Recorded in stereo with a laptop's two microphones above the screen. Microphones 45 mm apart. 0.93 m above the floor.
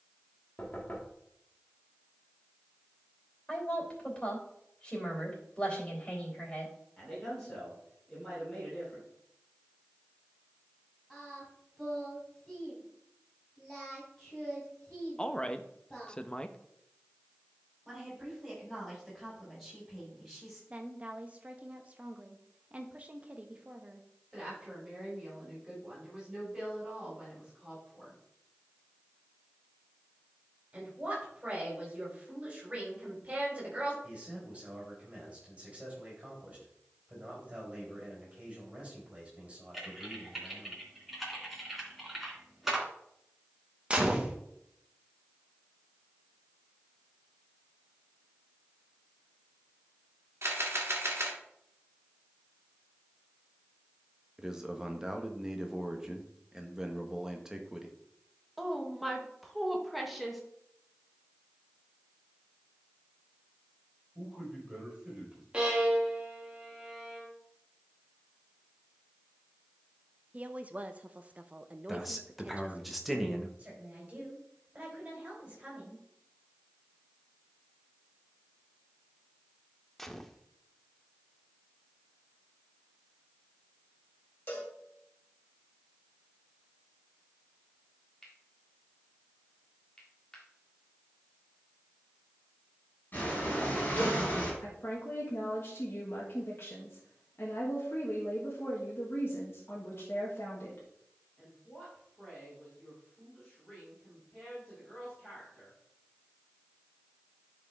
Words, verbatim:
"I won't, papa," she murmured, blushing and hanging her head. Had I done so, it might have made a difference. Apple-seed, seed. All right, said Mike. When I had briefly acknowledged the compliment she paid me, she s- Then Dolly striking out strongly, and pushing Kitty before her. But after a merry meal and a good one, there was no bill at all when it was called for. "And what, pray, was your foolish ring compared to the girl's—" The ascent was however commenced and successfully accomplished, but not without labor and an occasional resting place being sought for breathing and landing. It is of undoubted native origin and venerable antiquity. Oh, my poor precious! Who could be better fitted to... He always was Huffle-Scuffle, annoyed. Thus, the power of Justinian. Certainly I do, but I could not help his coming. I frankly acknowledge to you my convictions, and I will freely lay before you the reasons on which they are founded. And what, pray, was your foolish ring compared to the girl's character?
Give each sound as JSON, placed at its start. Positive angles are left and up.
{"t": 0.6, "sound": "knocking", "side_deg": 30, "distance_m": 1.4}
{"t": 3.5, "sound": "a woman speaking", "side_deg": 25, "distance_m": 3.0}
{"t": 7.0, "sound": "a man speaking", "side_deg": 10, "distance_m": 3.0}
{"t": 11.1, "sound": "singing", "side_deg": 5, "distance_m": 2.5}
{"t": 15.2, "sound": "a woman speaking", "side_deg": 20, "distance_m": 0.6}
{"t": 17.9, "sound": "a woman speaking", "side_deg": 0, "distance_m": 4.0}
{"t": 20.7, "sound": "a woman speaking", "side_deg": -30, "distance_m": 0.7}
{"t": 24.3, "sound": "a woman speaking", "side_deg": -15, "distance_m": 4.5}
{"t": 30.7, "sound": "a woman speaking", "side_deg": -30, "distance_m": 3.0}
{"t": 34.0, "sound": "a man speaking", "side_deg": -25, "distance_m": 3.5}
{"t": 39.7, "sound": "typing on a keyboard", "side_deg": 0, "distance_m": 2.5}
{"t": 43.9, "sound": "a gunshot", "side_deg": -25, "distance_m": 1.0}
{"t": 50.4, "sound": "a camera shutter", "side_deg": -70, "distance_m": 1.6}
{"t": 54.4, "sound": "a man speaking", "side_deg": -15, "distance_m": 0.8}
{"t": 58.6, "sound": "a woman speaking", "side_deg": 0, "distance_m": 1.0}
{"t": 64.2, "sound": "a man speaking", "side_deg": -20, "distance_m": 4.0}
{"t": 65.5, "sound": "a violin", "side_deg": -20, "distance_m": 1.5}
{"t": 70.3, "sound": "a woman speaking", "side_deg": -30, "distance_m": 0.5}
{"t": 71.9, "sound": "a man speaking", "side_deg": 0, "distance_m": 0.8}
{"t": 73.6, "sound": "a woman speaking", "side_deg": -30, "distance_m": 3.0}
{"t": 80.0, "sound": "a gunshot", "side_deg": 5, "distance_m": 0.5}
{"t": 84.5, "sound": "a cowbell", "side_deg": 45, "distance_m": 2.5}
{"t": 88.2, "sound": "cutlery clinking", "side_deg": 15, "distance_m": 1.3}
{"t": 93.1, "sound": "breathing", "side_deg": 40, "distance_m": 3.0}
{"t": 94.6, "sound": "a woman speaking", "side_deg": 50, "distance_m": 1.4}
{"t": 101.4, "sound": "a woman speaking", "side_deg": 0, "distance_m": 4.0}